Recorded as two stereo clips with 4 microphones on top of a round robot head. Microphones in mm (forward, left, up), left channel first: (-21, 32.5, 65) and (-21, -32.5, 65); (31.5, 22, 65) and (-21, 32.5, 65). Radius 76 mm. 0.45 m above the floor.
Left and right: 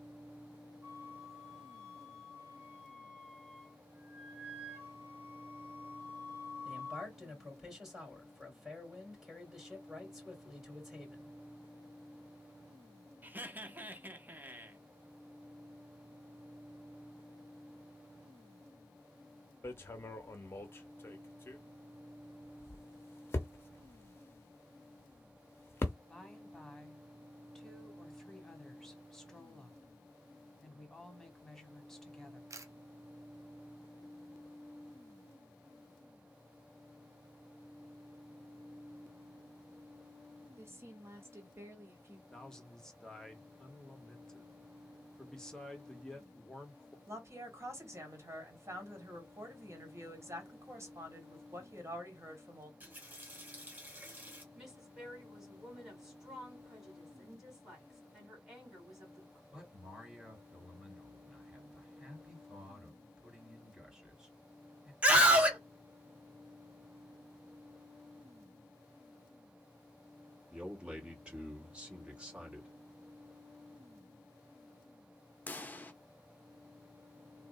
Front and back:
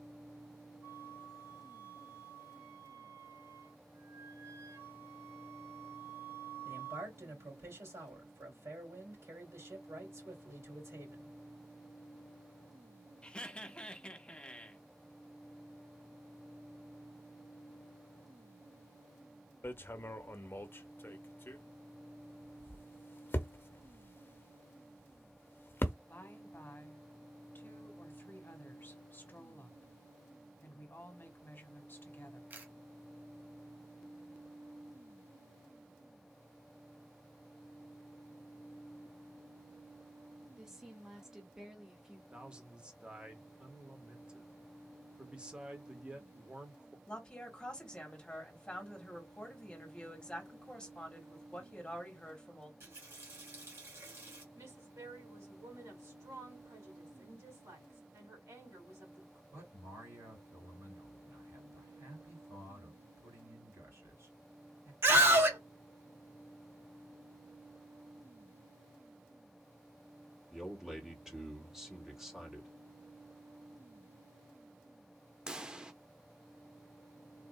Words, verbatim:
They embarked in a propitious hour, for a fair wind carried the ship right swiftly to its haven. Sledgehammer on mulch, take two. By and by, two or three others stroll up, and we all make measurements together. This scene lasted barely a few... Thousands died unlamented, for beside the yet warm... Lapierre cross-examined her and found that her report of the interview exactly corresponded with what he had already heard from old people. Missus Barry was a woman of strong prejudice and dislikes, and her anger was of the... But Maria Philimonovna had the happy thought of putting in gushes. Ow! The old lady, too, seemed excited.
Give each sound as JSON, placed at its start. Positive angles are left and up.
{"t": 0.8, "sound": "a flute", "azimuth_deg": 170, "distance_m": 2.5}
{"t": 6.7, "sound": "a man speaking", "azimuth_deg": 180, "distance_m": 2.5}
{"t": 13.2, "sound": "laughter", "azimuth_deg": -65, "distance_m": 0.8}
{"t": 19.6, "sound": "hammering", "azimuth_deg": 35, "distance_m": 0.6}
{"t": 26.1, "sound": "a woman speaking", "azimuth_deg": 10, "distance_m": 1.1}
{"t": 32.5, "sound": "a camera shutter", "azimuth_deg": -130, "distance_m": 0.5}
{"t": 40.6, "sound": "a woman speaking", "azimuth_deg": -115, "distance_m": 1.0}
{"t": 42.3, "sound": "a man speaking", "azimuth_deg": 150, "distance_m": 1.0}
{"t": 47.1, "sound": "a woman speaking", "azimuth_deg": -75, "distance_m": 1.5}
{"t": 52.8, "sound": "a running tap", "azimuth_deg": -155, "distance_m": 1.6}
{"t": 54.5, "sound": "a woman speaking", "azimuth_deg": -175, "distance_m": 2.5}
{"t": 59.5, "sound": "a man speaking", "azimuth_deg": -170, "distance_m": 3.0}
{"t": 65.0, "sound": "a scream", "azimuth_deg": -160, "distance_m": 1.7}
{"t": 70.5, "sound": "a man speaking", "azimuth_deg": -130, "distance_m": 1.3}
{"t": 75.5, "sound": "a pop", "azimuth_deg": 110, "distance_m": 0.7}